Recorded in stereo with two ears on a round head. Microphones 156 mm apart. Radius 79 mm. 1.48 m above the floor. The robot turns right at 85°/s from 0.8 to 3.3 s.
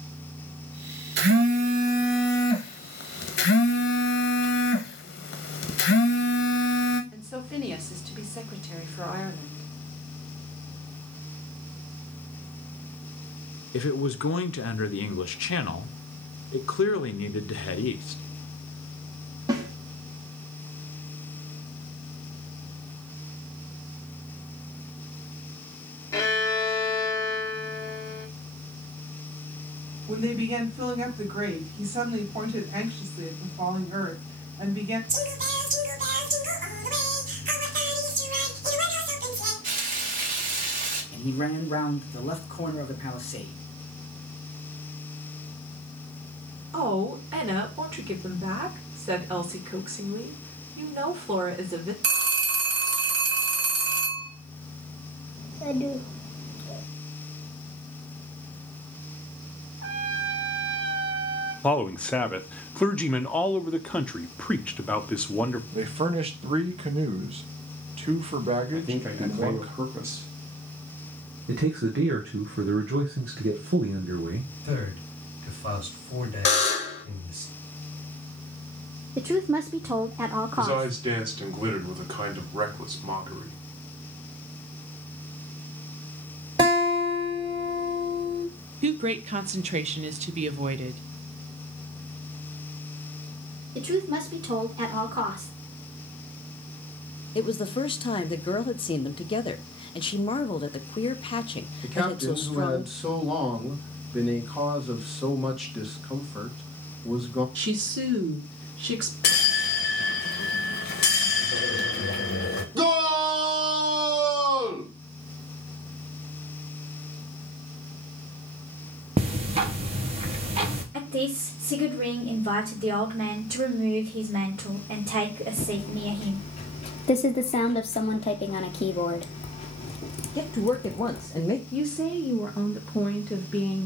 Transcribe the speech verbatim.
And so Phineas is to be Secretary for Ireland. If it was going to enter the English Channel, it clearly needed to head east. When they began filling up the grate, he suddenly pointed anxiously at the falling earth and began... And he ran round the left corner of the palisade. Oh, Enna, won't you give them back? Said Elsie coaxingly. You know Flora is a vit... I do. Following Sabbath, clergymen all over the country preached about this wonderful... They furnished three canoes, two for baggage I I and one purpose. It takes a day or two for the rejoicings to get fully underway. Third, to fast four days in the sea. The truth must be told at all costs. His eyes danced and glittered with a kind of reckless mockery. Too great concentration is to be avoided. The truth must be told at all costs. It was the first time the girl had seen them together, and she marveled at the queer patching. The captain, so who had so long been a cause of so much discomfort, was gone. She soothed. She exp- Goal! At this, Sigurd Ring invited the old man to remove his mantle and take a seat near him. This is the sound of someone typing on a keyboard. Get to work at once and make... You say you were on the point of being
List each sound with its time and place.
1.2 s a phone buzzing: 85° right, 1.0 m; by 7.0 s 100° left, 1.0 m
7.1 s a woman speaking: 5° right (ahead or behind), 2.5 m
13.7 s a man speaking: 70° left (ahead or behind), 0.6 m
19.5 s a snare drum: 20° right (ahead or behind), 1.0 m
26.1 s a violin: 15° left (ahead or behind), 1.2 m
30.1 s a woman speaking: 35° right (ahead or behind), 3.5 m
35.1 s singing: 45° right (ahead or behind), 3.5 m
39.6 s frying: 45° right (ahead or behind), 2.0 m
41.1 s a man speaking: 35° left (ahead or behind), 1.5 m
46.7 s a woman speaking: 15° right (ahead or behind), 2.0 m
52.0 s a phone ringing: 65° right (ahead or behind), 2 m
55.4 s a child speaking: 10° left (ahead or behind), 0.9 m
59.8 s a trumpet: 60° right (ahead or behind), 1.3 m
61.6 s a man speaking: 5° left (ahead or behind), 0.8 m
65.7 s a man speaking: 35° right (ahead or behind), 1.1 m
68.7 s a man speaking: 15° right (ahead or behind), 0.9 m
71.5 s a man speaking: 55° right (ahead or behind), 1.0 m
74.6 s a man speaking: 45° right (ahead or behind), 3.5 m
76.5 s a buzzer: 40° left (ahead or behind), 1.7 m
79.2 s a woman speaking: 15° right (ahead or behind), 0.6 m
80.6 s a man speaking: 25° right (ahead or behind), 2 m
86.6 s a guitar: 20° right (ahead or behind), 3 m
88.8 s a woman speaking: 35° right (ahead or behind), 0.6 m
93.8 s a woman speaking: 25° right (ahead or behind), 2.5 m
97.3 s a woman speaking: 30° left (ahead or behind), 0.7 m
101.8 s a man speaking: centre (ahead or behind), 1.9 m
107.5 s a woman speaking: 65° right (ahead or behind), 1.7 m
109.2 s a bell: 60° left (ahead or behind), 1.1 m
112.8 s a shout: 20° right (ahead or behind), 2 m
119.2 s ticking: 35° right (ahead or behind), 1.2 m
120.9 s a woman speaking: 50° right (ahead or behind), 2.5 m
125.6 s typing on a keyboard: 30° left (ahead or behind), 0.6 m
130.3 s a woman speaking: 20° left (ahead or behind), 0.8 m
131.7 s a woman speaking: 5° left (ahead or behind), 1.1 m